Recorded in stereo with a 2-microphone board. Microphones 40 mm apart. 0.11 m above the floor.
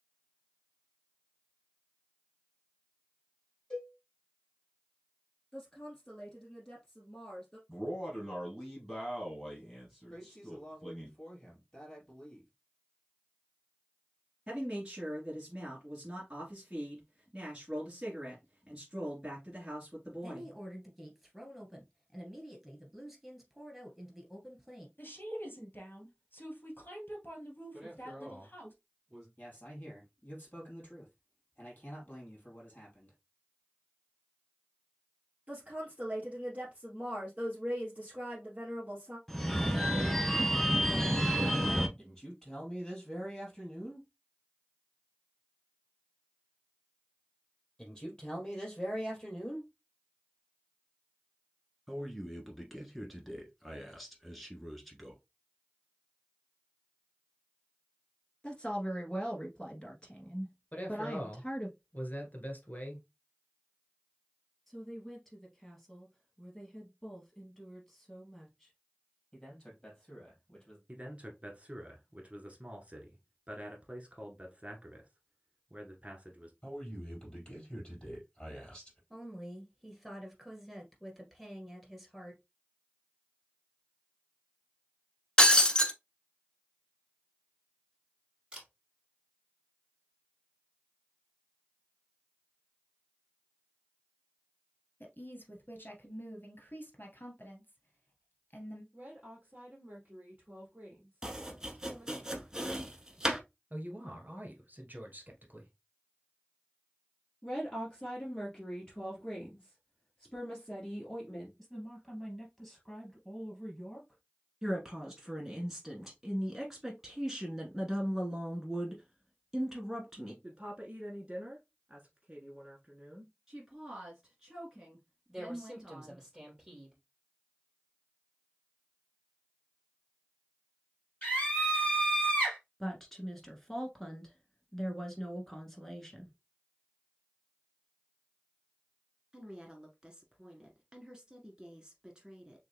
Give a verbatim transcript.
Thus constellated in the depths of Mars, the broad on our lee bow, I answered, Grace sees a long way before him. That I believe. Having made sure that his mount was not off his feed, Nash rolled a cigarette and strolled back to the house with the boy. Then he ordered the gate thrown open, and immediately the blueskins poured out into the open plain. The shade isn't down, so if we climbed up on the roof but of that little all, house... Was... Yes, I hear. You have spoken the truth, and I cannot blame you for what has happened. Thus constellated in the depths of Mars, those rays described the venerable sun... Didn't you tell me this very afternoon? Didn't you tell me this very afternoon? How were you able to get here today? I asked as she rose to go. That's all very well, replied D'Artagnan. But after but I all, am tired of... was that the best way? So they went to the castle where they had both endured so much. He then took Bethsura, which was he then took Bethsura, which was a small city, but at a place called Bethzacharis, where the passage was... How were you able to get here today? I asked. Only he thought of Cosette with a pang at his heart. The ease with which I could move increased my confidence, and the... Red oxide of mercury, twelve grains. Oh, you are, are you? Said George skeptically. Red oxide of mercury, twelve grains. Spermaceti ointment. Is the mark on my neck described all over York? Here I paused for an instant, in the expectation that Madame Lalande would interrupt me. Did Papa eat any dinner? Asked Katie one afternoon. She paused, choking. There were symptoms on. of a stampede. But to Mister Falkland, there was no consolation. Henrietta looked disappointed, and her steady gaze betrayed it.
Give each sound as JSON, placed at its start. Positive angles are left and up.
{"t": 3.7, "sound": "a cowbell", "side_deg": 20, "distance_m": 3.5}
{"t": 5.5, "sound": "a woman speaking", "side_deg": 15, "distance_m": 3.5}
{"t": 7.7, "sound": "a man speaking", "side_deg": 10, "distance_m": 2.5}
{"t": 10.1, "sound": "a woman speaking", "side_deg": 15, "distance_m": 3.0}
{"t": 14.5, "sound": "a man speaking", "side_deg": -25, "distance_m": 2.0}
{"t": 20.2, "sound": "a woman speaking", "side_deg": -5, "distance_m": 1.9}
{"t": 25.0, "sound": "a woman speaking", "side_deg": 50, "distance_m": 2.0}
{"t": 27.7, "sound": "a man speaking", "side_deg": -10, "distance_m": 1.8}
{"t": 29.4, "sound": "a man speaking", "side_deg": 45, "distance_m": 3.5}
{"t": 35.5, "sound": "a woman speaking", "side_deg": -40, "distance_m": 2.0}
{"t": 39.3, "sound": "a phone ringing", "side_deg": 5, "distance_m": 0.8}
{"t": 42.0, "sound": "a man speaking", "side_deg": 20, "distance_m": 3.0}
{"t": 47.8, "sound": "a man speaking", "side_deg": 20, "distance_m": 2.5}
{"t": 51.9, "sound": "a man speaking", "side_deg": 0, "distance_m": 1.4}
{"t": 58.4, "sound": "a woman speaking", "side_deg": 25, "distance_m": 1.4}
{"t": 60.7, "sound": "a man speaking", "side_deg": 40, "distance_m": 1.6}
{"t": 64.7, "sound": "a woman speaking", "side_deg": 5, "distance_m": 2.5}
{"t": 69.3, "sound": "a man speaking", "side_deg": 20, "distance_m": 3.0}
{"t": 70.9, "sound": "a man speaking", "side_deg": -35, "distance_m": 1.4}
{"t": 76.6, "sound": "a man speaking", "side_deg": 25, "distance_m": 4.0}
{"t": 79.1, "sound": "a woman speaking", "side_deg": 0, "distance_m": 1.8}
{"t": 85.4, "sound": "breaking glass", "side_deg": 20, "distance_m": 0.6}
{"t": 88.5, "sound": "a camera shutter", "side_deg": -25, "distance_m": 3.0}
{"t": 95.0, "sound": "a woman speaking", "side_deg": 55, "distance_m": 1.7}
{"t": 98.9, "sound": "a woman speaking", "side_deg": -40, "distance_m": 2.5}
{"t": 101.2, "sound": "chopping", "side_deg": -15, "distance_m": 0.9}
{"t": 103.7, "sound": "a woman speaking", "side_deg": -50, "distance_m": 1.5}
{"t": 107.4, "sound": "a woman speaking", "side_deg": 25, "distance_m": 2.5}
{"t": 111.6, "sound": "a woman speaking", "side_deg": 5, "distance_m": 2.5}
{"t": 114.6, "sound": "a woman speaking", "side_deg": -10, "distance_m": 1.1}
{"t": 120.4, "sound": "a woman speaking", "side_deg": -25, "distance_m": 1.2}
{"t": 123.5, "sound": "a woman speaking", "side_deg": -10, "distance_m": 1.8}
{"t": 125.3, "sound": "a man speaking", "side_deg": -20, "distance_m": 2.5}
{"t": 131.2, "sound": "a scream", "side_deg": 35, "distance_m": 3.0}
{"t": 132.8, "sound": "a woman speaking", "side_deg": 5, "distance_m": 1.4}
{"t": 139.3, "sound": "a woman speaking", "side_deg": -20, "distance_m": 1.2}